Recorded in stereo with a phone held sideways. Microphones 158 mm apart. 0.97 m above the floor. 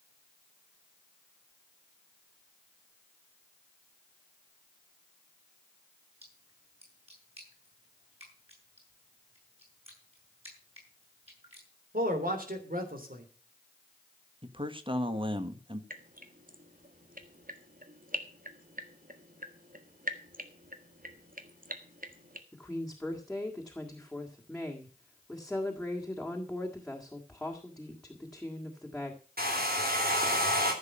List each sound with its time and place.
6.2 s a splash: 40° right (ahead or behind), 7.5 m
11.9 s a man speaking: 65° right (ahead or behind), 3.5 m
14.4 s a man speaking: 35° right (ahead or behind), 1.5 m
15.9 s dripping: 60° right (ahead or behind), 1.6 m
22.5 s a woman speaking: 5° left (ahead or behind), 2.0 m
29.4 s a hair dryer: 75° right (ahead or behind), 3 m